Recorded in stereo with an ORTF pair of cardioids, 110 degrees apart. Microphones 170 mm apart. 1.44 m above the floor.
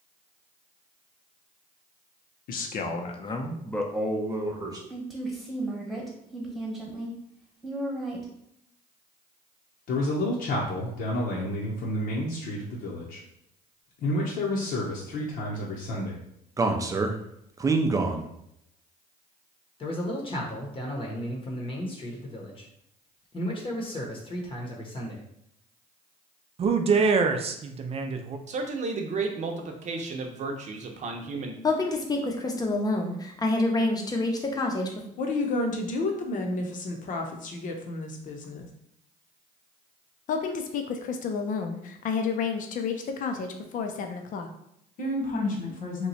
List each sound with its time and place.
2.5 s a man speaking: 65° left, 0.7 m; by 4.8 s 25° right, 1.0 m
4.9 s a woman speaking: straight ahead, 1.3 m
9.9 s a man speaking: 65° left, 0.8 m
16.6 s a man speaking: 20° right, 0.5 m
19.8 s a man speaking: 35° left, 0.9 m
26.6 s a man speaking: 40° right, 0.5 m
28.5 s a man speaking: 45° right, 0.7 m
31.6 s a woman speaking: 25° left, 0.7 m
35.2 s a woman speaking: 55° left, 0.8 m
40.3 s a woman speaking: 55° left, 0.5 m
45.0 s a woman speaking: 60° left, 1.1 m